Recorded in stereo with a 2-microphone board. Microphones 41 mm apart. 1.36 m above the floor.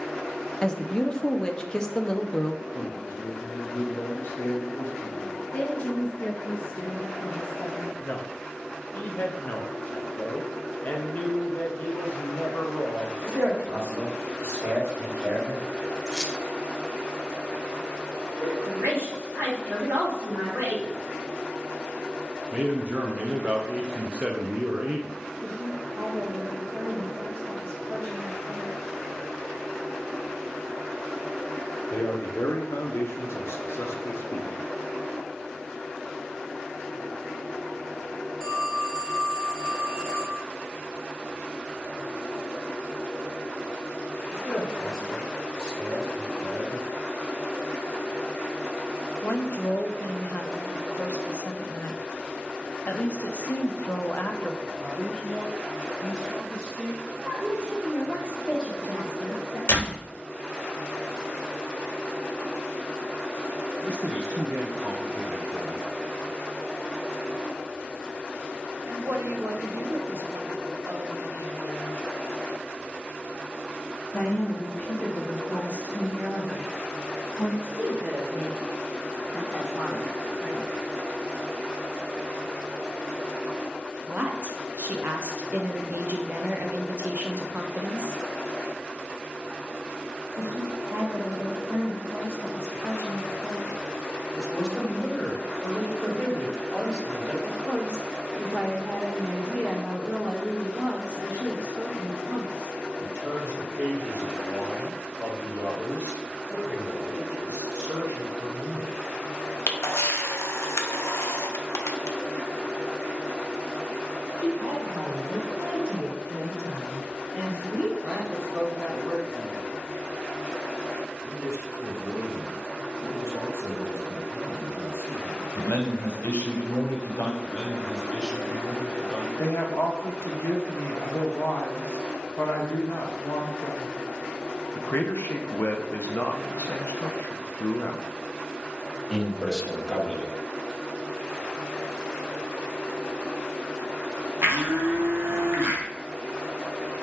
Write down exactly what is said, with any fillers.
As the beautiful witch kissed the little girl, Ele iniziò così la storia. No, he had known that and knew that he was never wrong. Very humble and embarrassed. The rich type of lost my way. Made in Germany about eighteen seventy or eighty. They are the very foundations of successful speaking. One role came happening the first and second night. At least it seemed so after each night you saw the street. That was just your last vision, This is too damn complicated for me. What do you want to do with this thing? Diana repeated the request in German. When he did it, and that's not right. What? She asked in an engaging manner of invitation to confidence. It's was a murder, or prohibited, honestly, like of course, if I had an idea how ill I really was, I should have spoken at once. He turned to pages one of the others, flipping the pages, searching for meaning. He had however plenty of playtime, and we practiced both that word together. He was William. He was also his Men have issued more to done, men have issued more to done. They have offered to give me a whole life, but I do not want them. The crater-shaped web is not the same structure throughout. Impresentable.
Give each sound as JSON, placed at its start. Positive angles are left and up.
{"t": 0.6, "sound": "a woman speaking", "side_deg": 20, "distance_m": 0.5}
{"t": 2.7, "sound": "a man speaking", "side_deg": 60, "distance_m": 0.9}
{"t": 5.5, "sound": "a woman speaking", "side_deg": 30, "distance_m": 0.9}
{"t": 8.0, "sound": "a man speaking", "side_deg": 40, "distance_m": 0.6}
{"t": 13.2, "sound": "a man speaking", "side_deg": -80, "distance_m": 2.0}
{"t": 16.1, "sound": "keys jangling", "side_deg": -5, "distance_m": 0.8}
{"t": 18.4, "sound": "a woman speaking", "side_deg": -85, "distance_m": 2.0}
{"t": 22.5, "sound": "a man speaking", "side_deg": -35, "distance_m": 0.6}
{"t": 25.4, "sound": "a woman speaking", "side_deg": -80, "distance_m": 1.8}
{"t": 31.9, "sound": "a man speaking", "side_deg": 80, "distance_m": 0.7}
{"t": 38.4, "sound": "a phone ringing", "side_deg": 5, "distance_m": 1.4}
{"t": 44.3, "sound": "a man speaking", "side_deg": -5, "distance_m": 1.8}
{"t": 49.2, "sound": "a woman speaking", "side_deg": 45, "distance_m": 0.6}
{"t": 54.6, "sound": "a man speaking", "side_deg": 15, "distance_m": 1.3}
{"t": 57.0, "sound": "a woman speaking", "side_deg": -25, "distance_m": 1.1}
{"t": 59.7, "sound": "a door slam", "side_deg": 60, "distance_m": 1.5}
{"t": 63.8, "sound": "a man speaking", "side_deg": -45, "distance_m": 0.6}
{"t": 68.9, "sound": "a woman speaking", "side_deg": -70, "distance_m": 0.8}
{"t": 74.1, "sound": "a woman speaking", "side_deg": 45, "distance_m": 1.1}
{"t": 77.6, "sound": "a woman speaking", "side_deg": -65, "distance_m": 1.3}
{"t": 84.1, "sound": "a woman speaking", "side_deg": -40, "distance_m": 0.8}
{"t": 90.4, "sound": "a woman speaking", "side_deg": -85, "distance_m": 1.2}
{"t": 94.3, "sound": "a woman speaking", "side_deg": -20, "distance_m": 2.0}
{"t": 97.4, "sound": "a woman speaking", "side_deg": -25, "distance_m": 1.3}
{"t": 103.0, "sound": "a man speaking", "side_deg": -75, "distance_m": 1.5}
{"t": 109.7, "sound": "a camera shutter", "side_deg": 80, "distance_m": 0.6}
{"t": 114.4, "sound": "a woman speaking", "side_deg": -65, "distance_m": 1.9}
{"t": 118.0, "sound": "a man speaking", "side_deg": -65, "distance_m": 1.9}
{"t": 121.2, "sound": "a man speaking", "side_deg": -75, "distance_m": 1.2}
{"t": 125.5, "sound": "a man speaking", "side_deg": 45, "distance_m": 1.0}
{"t": 127.4, "sound": "a man speaking", "side_deg": -5, "distance_m": 1.3}
{"t": 129.4, "sound": "a woman speaking", "side_deg": 65, "distance_m": 1.0}
{"t": 134.8, "sound": "a man speaking", "side_deg": 55, "distance_m": 0.7}
{"t": 139.1, "sound": "a man speaking", "side_deg": 10, "distance_m": 1.1}
{"t": 144.4, "sound": "a blender", "side_deg": -65, "distance_m": 1.0}